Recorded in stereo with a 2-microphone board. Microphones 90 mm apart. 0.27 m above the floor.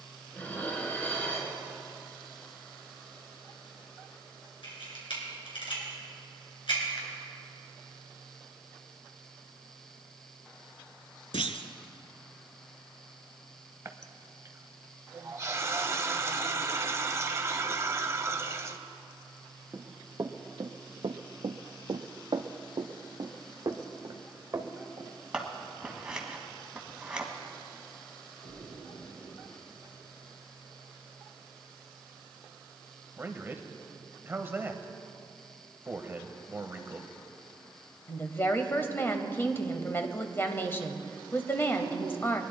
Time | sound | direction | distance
0.3 | dishes clattering | 20° left (ahead or behind) | 2 m
4.6 | a camera shutter | 70° left (ahead or behind) | 4 m
11.3 | a clunk | 85° left | 0.8 m
13.8 | a running tap | 35° right (ahead or behind) | 0.8 m
19.7 | running footsteps | 35° right (ahead or behind) | 1.2 m
25.3 | scissors | 10° right (ahead or behind) | 1.8 m
28.4 | a splash | 65° left (ahead or behind) | 6 m
33.2 | a man speaking | 25° right (ahead or behind) | 1.0 m
38.1 | a woman speaking | 25° left (ahead or behind) | 1.0 m